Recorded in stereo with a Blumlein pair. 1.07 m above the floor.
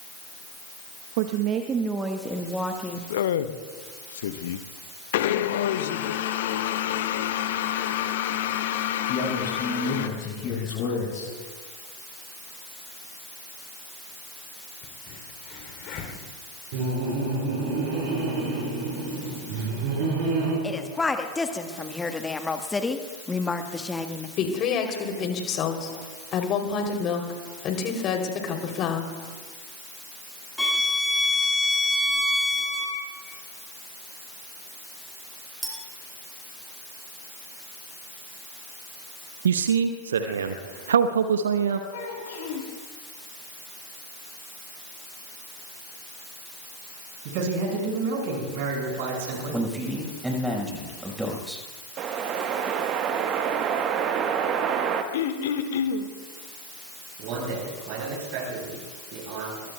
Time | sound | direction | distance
1.2 | a woman speaking | 50° right | 1.0 m
3.1 | a man speaking | 60° left | 0.8 m
5.1 | a blender | 55° left | 1.1 m
9.1 | a man speaking | 35° left | 6.5 m
14.8 | a crack | 35° left | 3 m
16.7 | laughter | 50° right | 8.5 m
20.6 | a woman speaking | 10° left | 1.4 m
24.4 | a woman speaking | 30° left | 3 m
30.6 | a violin | 5° left | 1.9 m
35.6 | a clink | 10° right | 3.5 m
39.5 | a man speaking | 65° right | 0.9 m
41.9 | a child speaking | 50° left | 6.5 m
47.2 | a man speaking | 45° right | 5.5 m
49.5 | a man speaking | 5° right | 5 m
52.0 | a whoosh | 35° right | 1.1 m
55.1 | throat clearing | 55° left | 1.4 m
57.2 | a man speaking | 45° right | 9.5 m